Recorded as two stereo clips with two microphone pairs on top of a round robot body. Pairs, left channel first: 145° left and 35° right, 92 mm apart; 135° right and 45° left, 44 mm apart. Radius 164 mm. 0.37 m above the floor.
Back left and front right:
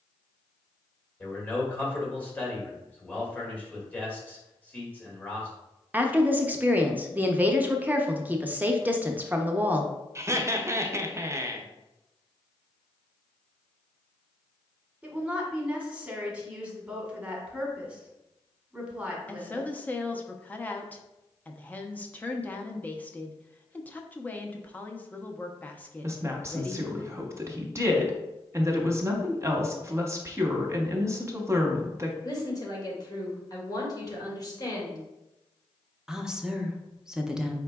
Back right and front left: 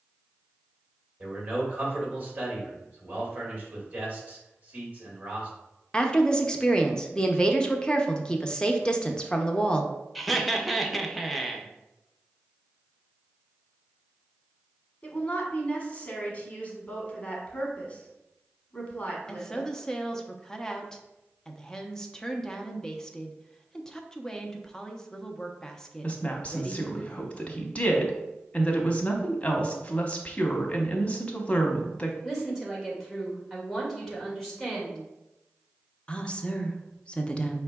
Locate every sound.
1.2 s a man speaking: 85° left, 1.9 m
5.9 s a woman speaking: 95° right, 0.8 m
10.2 s laughter: 50° right, 0.8 m
15.0 s a woman speaking: 110° right, 1.5 m
19.3 s a woman speaking: 160° left, 0.8 m
26.0 s a woman speaking: 85° right, 0.9 m
32.2 s a woman speaking: 125° left, 2 m
36.1 s a woman speaking: 125° right, 0.8 m